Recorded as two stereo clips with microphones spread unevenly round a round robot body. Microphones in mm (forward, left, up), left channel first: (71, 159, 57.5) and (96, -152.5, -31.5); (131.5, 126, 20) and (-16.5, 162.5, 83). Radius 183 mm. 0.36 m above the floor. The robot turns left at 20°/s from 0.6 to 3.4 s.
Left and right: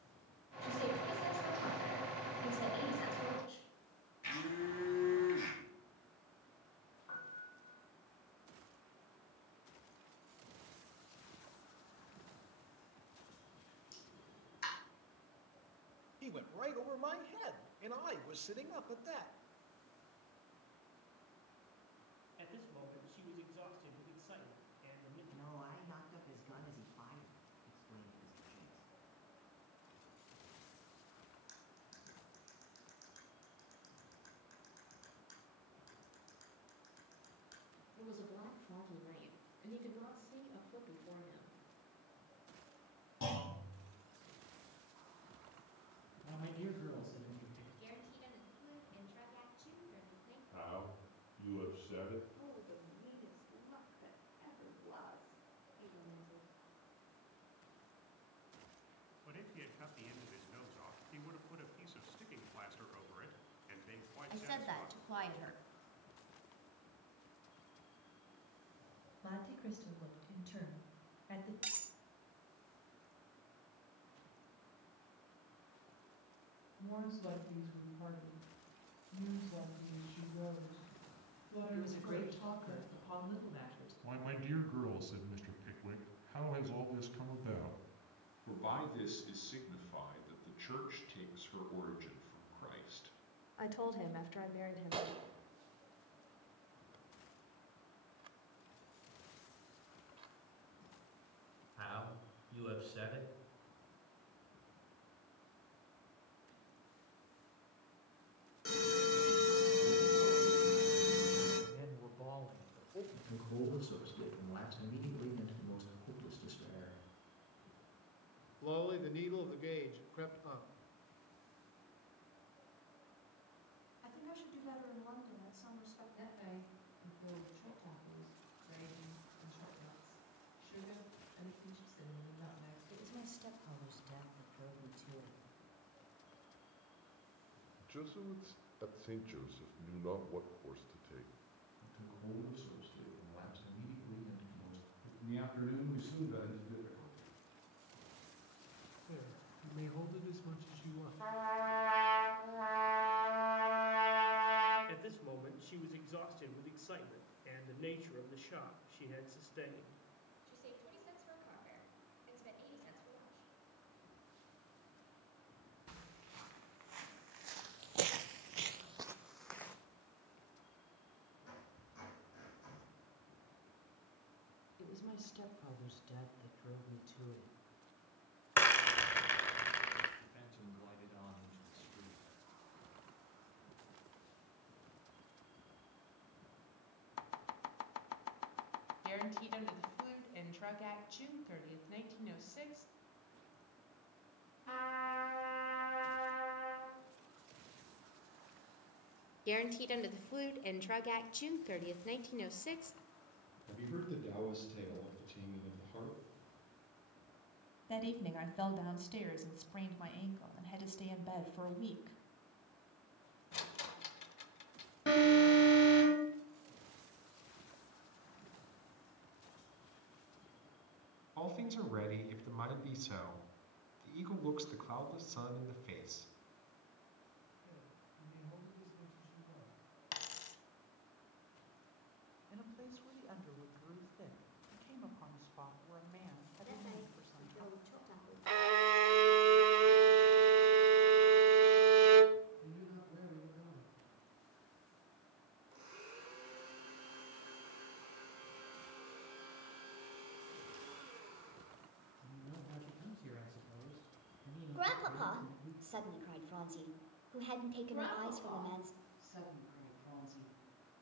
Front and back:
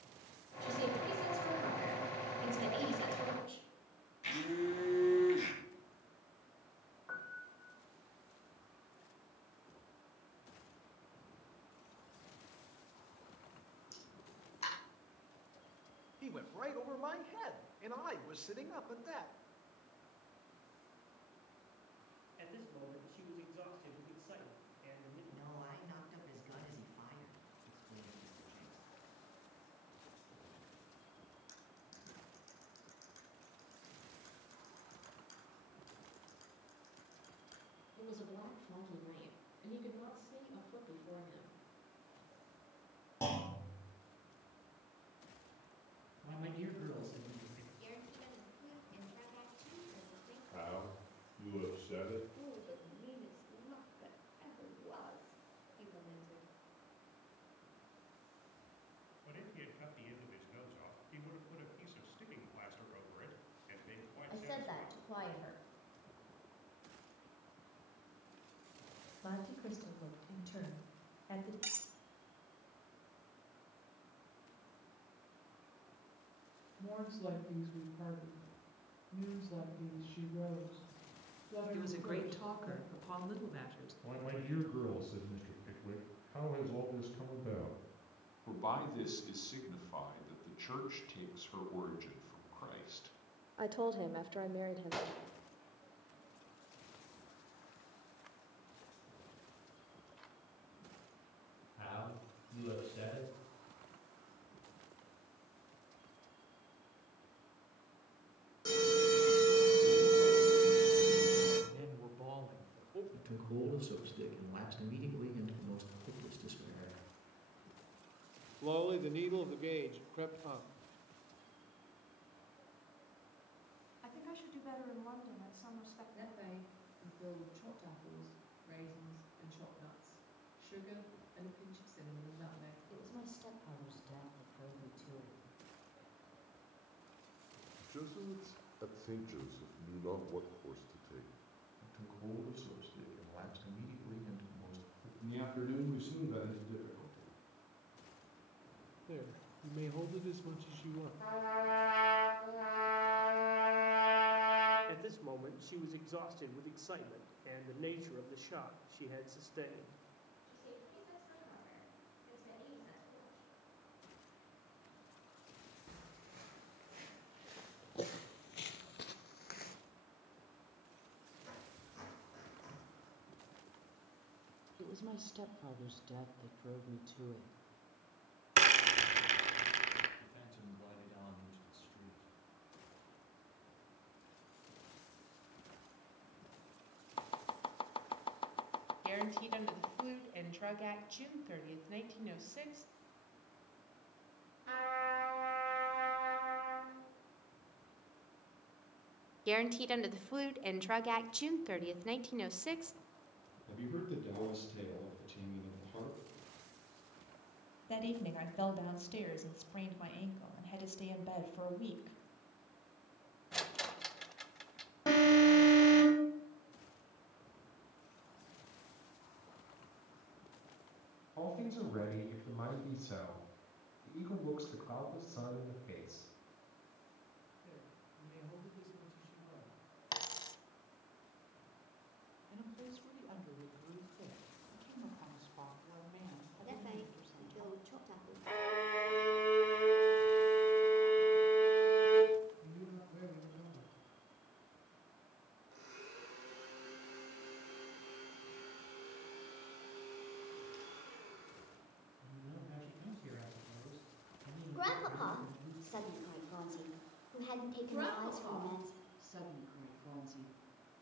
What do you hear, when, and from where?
0.6 s a woman speaking: 160° left, 6 m; by 3.6 s 105° left, 6 m
4.2 s a blender: 25° left, 8.5 m
7.1 s a piano: 75° left, 4.5 m
13.9 s a pop: 35° left, 6.5 m
16.2 s a man speaking: 80° right, 1.0 m
22.4 s a man speaking: 145° right, 2.5 m
25.3 s a man speaking: straight behind, 3 m
31.5 s cutlery clinking: 20° left, 7.5 m
38.0 s a woman speaking: 30° left, 7.5 m
43.2 s a clunk: 60° left, 6 m
46.2 s a man speaking: 150° left, 4 m
47.8 s a woman speaking: 35° left, 6 m
50.5 s a man speaking: 60° left, 9.5 m
52.4 s a woman speaking: 75° left, 9.5 m
59.2 s a man speaking: straight ahead, 3 m
64.3 s a woman speaking: 70° right, 1.9 m
69.2 s a woman speaking: 30° left, 2.5 m
71.6 s cutlery clinking: 80° right, 0.6 m
76.8 s a woman speaking: 65° left, 7 m
81.7 s a woman speaking: 70° left, 4.5 m
84.0 s a man speaking: 85° right, 1.8 m
88.5 s a man speaking: 35° left, 3.5 m
93.6 s a woman speaking: 90° left, 1.3 m
94.9 s a gunshot: 65° right, 0.8 m
101.8 s a man speaking: 50° right, 5 m
108.7 s an alarm: 45° left, 7.5 m
111.7 s a man speaking: 155° right, 1.4 m
113.1 s a man speaking: 135° left, 4 m
118.6 s a man speaking: 120° left, 1.0 m
124.0 s a woman speaking: 60° left, 4 m
126.1 s a woman speaking: 85° left, 7.5 m
132.9 s a woman speaking: 70° right, 1.7 m
137.8 s a man speaking: 100° right, 1.1 m
141.8 s a man speaking: 85° left, 3.5 m
145.2 s a man speaking: 105° left, 4.5 m
149.1 s a man speaking: 115° left, 1.1 m
151.2 s a trumpet: 10° left, 5 m
154.9 s a man speaking: 80° left, 1.5 m
160.5 s a woman speaking: 60° right, 5 m
165.9 s footsteps: 140° right, 2.5 m; by 169.8 s 15° left, 1.5 m
171.5 s a squeak: 55° left, 9 m
174.8 s a woman speaking: 90° left, 1.1 m
178.6 s a rattle: 155° right, 0.8 m
180.2 s a man speaking: 35° left, 7.5 m
187.2 s chopping: 55° left, 0.6 m
189.0 s a woman speaking: 120° left, 1.8 m
194.7 s a trumpet: 170° left, 3.5 m
199.5 s a woman speaking: 25° left, 0.8 m
203.7 s a man speaking: 25° left, 6.5 m
207.9 s a woman speaking: 15° left, 2.5 m
213.5 s a rattle: 60° left, 1.3 m
215.1 s an alarm: 35° left, 4.5 m
221.4 s a man speaking: 85° right, 2.5 m
227.6 s a man speaking: 75° left, 9 m
230.1 s a dropped coin: 50° left, 1.1 m
232.5 s a woman speaking: 130° right, 1.3 m
236.7 s a woman speaking: 145° left, 1.5 m
238.5 s a violin: 80° right, 0.7 m
242.6 s a man speaking: 155° right, 4 m
245.7 s a blender: 165° right, 4 m
252.2 s a man speaking: 175° right, 3 m
254.8 s a woman speaking: 35° right, 2 m
257.9 s a woman speaking: 95° left, 5 m